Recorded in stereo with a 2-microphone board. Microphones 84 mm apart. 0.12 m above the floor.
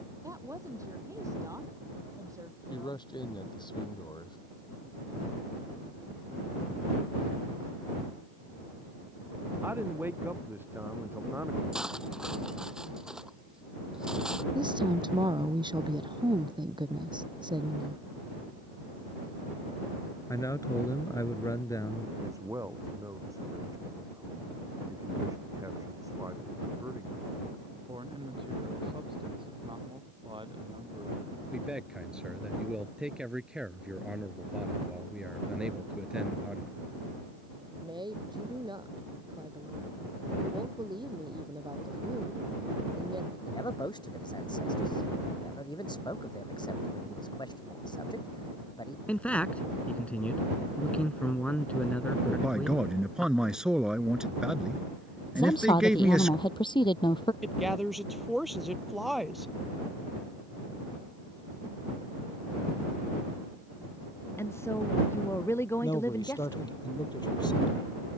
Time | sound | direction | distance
0.2 | a woman speaking | 40° right (ahead or behind) | ?
2.7 | a man speaking | 65° left (ahead or behind) | ?
9.6 | a man speaking | 25° right (ahead or behind) | ?
11.7 | cutlery clinking | 10° right (ahead or behind) | ?
14.6 | a woman speaking | 70° right (ahead or behind) | ?
20.3 | a man speaking | 45° left (ahead or behind) | ?
22.2 | a man speaking | 45° right (ahead or behind) | ?
27.9 | a man speaking | 85° right | ?
31.5 | a man speaking | 10° right (ahead or behind) | ?
37.8 | a woman speaking | 65° right (ahead or behind) | ?
43.5 | a man speaking | 65° left (ahead or behind) | ?
49.1 | a man speaking | 15° left (ahead or behind) | ?
52.2 | a man speaking | 10° right (ahead or behind) | ?
55.4 | a woman speaking | 70° left (ahead or behind) | ?
57.4 | a woman speaking | centre (ahead or behind) | ?
64.4 | a woman speaking | 30° left (ahead or behind) | ?
65.8 | a man speaking | 60° left (ahead or behind) | ?